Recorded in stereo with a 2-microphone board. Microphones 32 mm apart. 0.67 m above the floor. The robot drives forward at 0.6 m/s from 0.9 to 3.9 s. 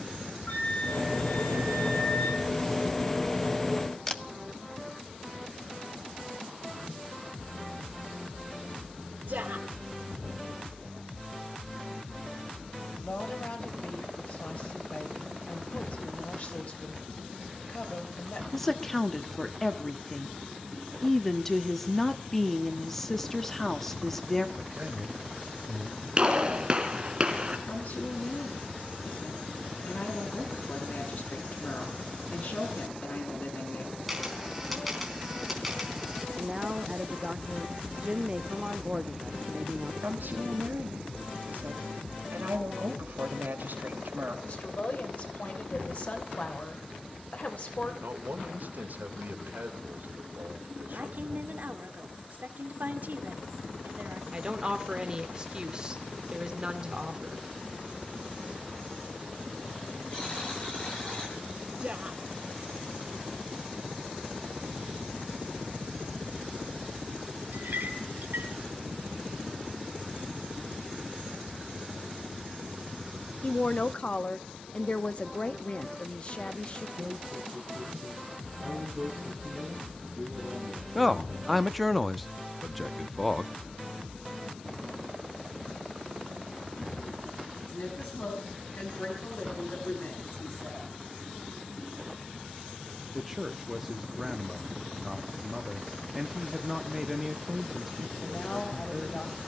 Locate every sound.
0.5 s a flute: 70° left (ahead or behind), 6.5 m; by 2.3 s 60° left (ahead or behind), 7 m
4.1 s a camera shutter: 20° left (ahead or behind), 1.2 m
9.3 s a woman speaking: 80° right, 2.5 m
13.0 s a woman speaking: 50° left (ahead or behind), 3 m
18.5 s a woman speaking: 10° left (ahead or behind), 1.5 m
24.6 s a man speaking: 35° right (ahead or behind), 3.5 m
26.2 s a gunshot: 25° right (ahead or behind), 2.5 m
27.7 s a woman speaking: 60° left (ahead or behind), 6 m
34.1 s a camera shutter: centre (ahead or behind), 3.5 m
36.4 s a man speaking: 30° right (ahead or behind), 0.5 m
40.0 s a woman speaking: 75° right (ahead or behind), 3 m
44.4 s a woman speaking: 50° left (ahead or behind), 3 m
48.0 s a man speaking: 70° right (ahead or behind), 3 m
51.0 s a woman speaking: 65° right (ahead or behind), 2.5 m
54.3 s a woman speaking: 25° right (ahead or behind), 2.5 m
60.1 s a buzzer: 35° left (ahead or behind), 8.5 m
61.8 s a woman speaking: 40° right (ahead or behind), 0.6 m
67.5 s a clink: 80° right, 2.5 m
73.4 s a woman speaking: 30° left (ahead or behind), 0.7 m
77.0 s a man speaking: centre (ahead or behind), 8.5 m
81.0 s a man speaking: 5° right (ahead or behind), 0.7 m
87.7 s a woman speaking: 80° left, 5 m
93.1 s a man speaking: 5° right (ahead or behind), 0.8 m
98.2 s a man speaking: 45° left (ahead or behind), 3 m